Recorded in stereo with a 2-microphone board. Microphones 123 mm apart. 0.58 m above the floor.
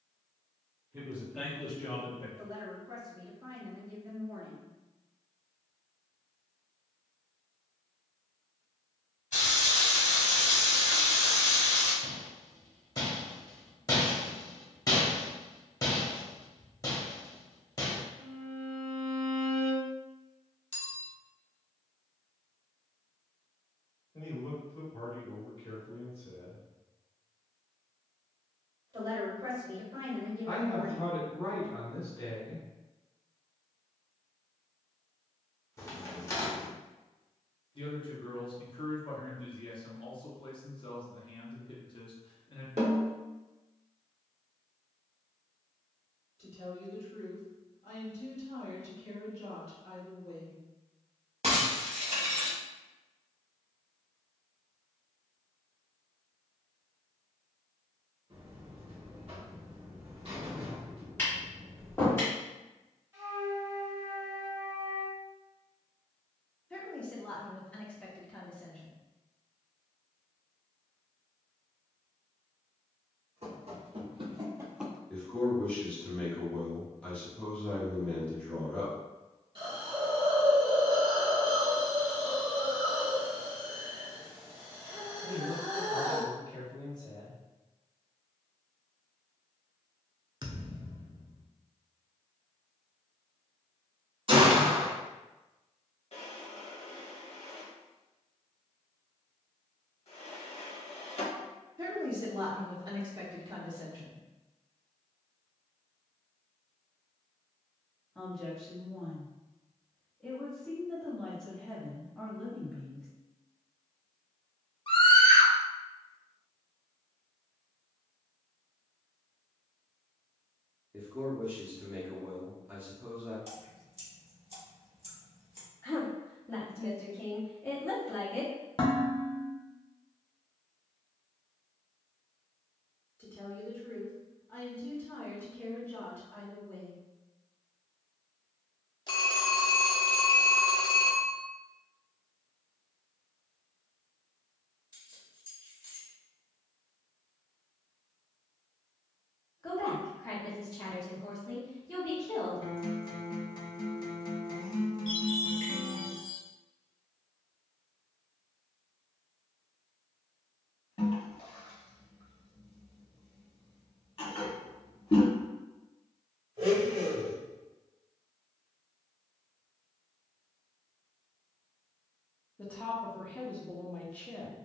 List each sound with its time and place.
0.9 s a man speaking: 25° right (ahead or behind), 0.8 m; by 2.3 s 50° left (ahead or behind), 1.5 m
2.4 s a woman speaking: 30° right (ahead or behind), 0.7 m
9.3 s frying: 85° left, 1.2 m
12.0 s a rattle: 30° left (ahead or behind), 0.7 m
18.2 s a violin: 15° left (ahead or behind), 0.6 m
20.7 s a bell: 55° left (ahead or behind), 0.8 m
24.1 s a man speaking: 50° left (ahead or behind), 1.4 m
28.9 s a woman speaking: 40° right (ahead or behind), 1.8 m
30.4 s a man speaking: 40° left (ahead or behind), 1.5 m
35.8 s a crack: 25° left (ahead or behind), 0.9 m
37.8 s a man speaking: 45° left (ahead or behind), 0.7 m
42.8 s a snare drum: 65° right (ahead or behind), 1.0 m
46.4 s a woman speaking: 55° left (ahead or behind), 1.4 m
51.4 s breaking glass: 65° right (ahead or behind), 0.8 m
58.3 s a buzzer: 50° right (ahead or behind), 0.9 m
61.2 s tapping: 20° left (ahead or behind), 1.5 m
63.1 s a flute: 25° right (ahead or behind), 1.2 m
66.7 s a woman speaking: 10° left (ahead or behind), 0.8 m
73.4 s running footsteps: 60° right (ahead or behind), 1.5 m; by 75.0 s 10° left (ahead or behind), 0.5 m
75.1 s a man speaking: 10° left (ahead or behind), 0.9 m
79.5 s a hiss: 45° right (ahead or behind), 1.1 m
85.2 s a man speaking: 30° left (ahead or behind), 1.1 m
90.4 s a thud: 40° right (ahead or behind), 0.6 m
94.3 s a gunshot: 50° right (ahead or behind), 0.9 m
96.1 s a drawer: 55° left (ahead or behind), 0.8 m
101.8 s a woman speaking: 40° right (ahead or behind), 0.8 m
108.2 s a woman speaking: 5° left (ahead or behind), 1.1 m
114.9 s a scream: 45° left (ahead or behind), 0.9 m
120.9 s a man speaking: 15° right (ahead or behind), 0.6 m
123.5 s dripping: 55° right (ahead or behind), 0.7 m
125.8 s a woman speaking: 20° left (ahead or behind), 0.7 m
128.8 s dishes clattering: 40° left (ahead or behind), 0.6 m
133.2 s a woman speaking: 15° left (ahead or behind), 0.9 m
139.1 s a phone ringing: 40° left (ahead or behind), 0.6 m
144.9 s keys jangling: 40° right (ahead or behind), 1.1 m
149.6 s a woman speaking: 30° left (ahead or behind), 1.0 m
152.6 s a guitar: 40° left (ahead or behind), 0.7 m
155.1 s a chime: 5° left (ahead or behind), 1.4 m
161.0 s a toilet flushing: 50° left (ahead or behind), 0.7 m
166.6 s a blender: 45° right (ahead or behind), 1.8 m
172.6 s a woman speaking: 15° left (ahead or behind), 0.6 m